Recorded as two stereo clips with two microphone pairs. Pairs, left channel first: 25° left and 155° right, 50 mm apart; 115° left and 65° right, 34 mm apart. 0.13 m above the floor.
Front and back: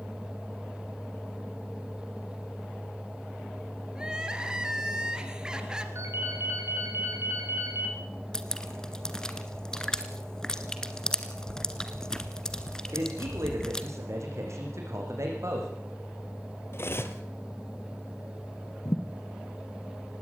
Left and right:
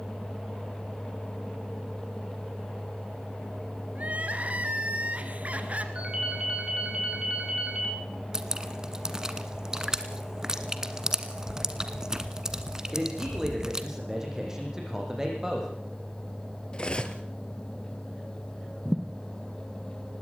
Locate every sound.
4.0 s crying: 90° right, 1.9 m
6.0 s a ringtone: 130° right, 4.5 m
8.3 s dripping: 35° right, 1.4 m
12.9 s a man speaking: 145° right, 6.5 m
16.7 s cutlery clinking: 55° left, 1.5 m
18.9 s a thud: straight ahead, 2.5 m